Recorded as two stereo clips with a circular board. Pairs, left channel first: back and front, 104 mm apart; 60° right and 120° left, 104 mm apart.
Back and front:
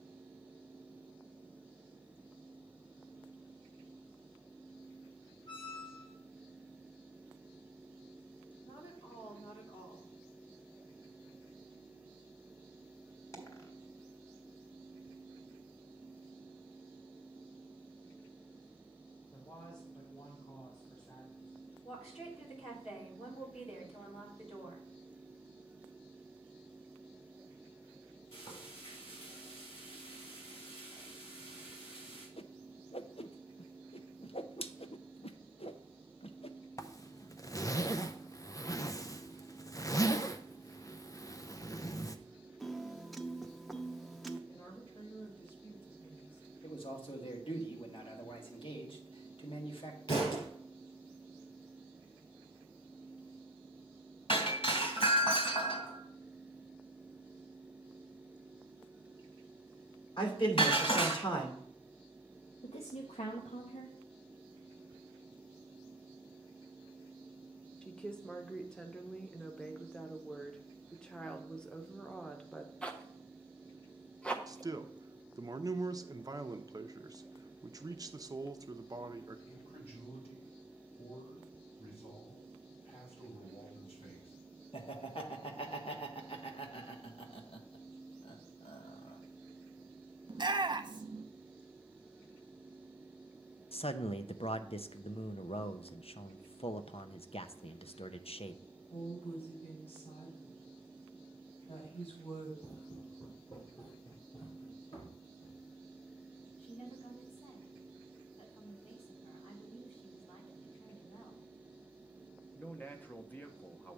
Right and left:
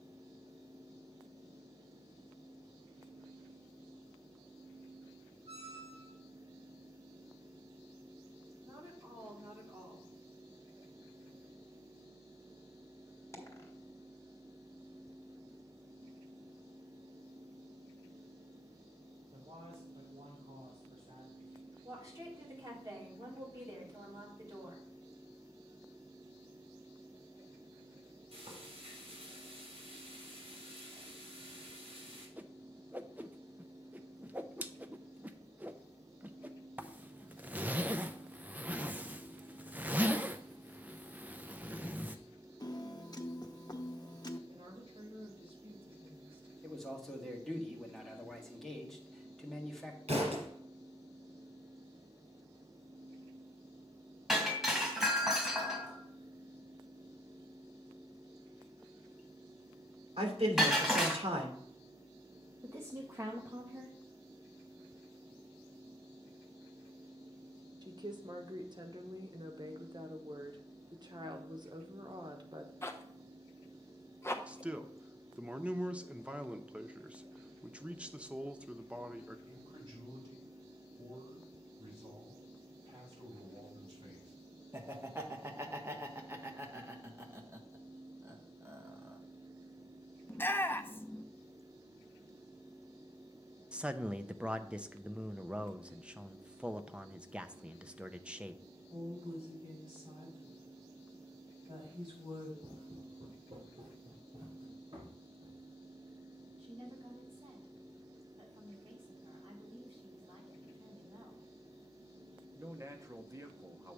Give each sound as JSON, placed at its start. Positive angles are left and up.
{"t": 5.5, "sound": "a squeak", "azimuth_deg": 140, "distance_m": 5.0}
{"t": 8.6, "sound": "a woman speaking", "azimuth_deg": -175, "distance_m": 2.5}
{"t": 13.3, "sound": "a dropped coin", "azimuth_deg": -120, "distance_m": 2.0}
{"t": 19.3, "sound": "a man speaking", "azimuth_deg": 130, "distance_m": 1.8}
{"t": 21.8, "sound": "a woman speaking", "azimuth_deg": 175, "distance_m": 3.5}
{"t": 28.3, "sound": "frying", "azimuth_deg": 145, "distance_m": 4.0}
{"t": 32.4, "sound": "a whoosh", "azimuth_deg": -170, "distance_m": 0.5}
{"t": 36.8, "sound": "a zipper", "azimuth_deg": 180, "distance_m": 0.5}
{"t": 42.6, "sound": "a piano", "azimuth_deg": -90, "distance_m": 0.6}
{"t": 44.5, "sound": "a woman speaking", "azimuth_deg": 145, "distance_m": 3.5}
{"t": 46.6, "sound": "a man speaking", "azimuth_deg": -145, "distance_m": 1.6}
{"t": 50.1, "sound": "a thud", "azimuth_deg": 140, "distance_m": 4.5}
{"t": 54.3, "sound": "breaking glass", "azimuth_deg": -155, "distance_m": 2.5}
{"t": 60.2, "sound": "a man speaking", "azimuth_deg": 145, "distance_m": 2.5}
{"t": 62.6, "sound": "a woman speaking", "azimuth_deg": -175, "distance_m": 0.9}
{"t": 67.8, "sound": "a woman speaking", "azimuth_deg": 100, "distance_m": 1.0}
{"t": 72.8, "sound": "a zipper", "azimuth_deg": -110, "distance_m": 0.7}
{"t": 74.5, "sound": "a man speaking", "azimuth_deg": 45, "distance_m": 0.6}
{"t": 79.5, "sound": "a man speaking", "azimuth_deg": 160, "distance_m": 5.5}
{"t": 84.7, "sound": "laughter", "azimuth_deg": -175, "distance_m": 1.3}
{"t": 90.3, "sound": "a shout", "azimuth_deg": 0, "distance_m": 0.5}
{"t": 93.7, "sound": "a man speaking", "azimuth_deg": -160, "distance_m": 0.5}
{"t": 98.9, "sound": "a woman speaking", "azimuth_deg": 165, "distance_m": 5.0}
{"t": 102.6, "sound": "footsteps", "azimuth_deg": 110, "distance_m": 1.6}
{"t": 106.6, "sound": "a woman speaking", "azimuth_deg": 155, "distance_m": 4.0}
{"t": 112.5, "sound": "a man speaking", "azimuth_deg": 125, "distance_m": 0.9}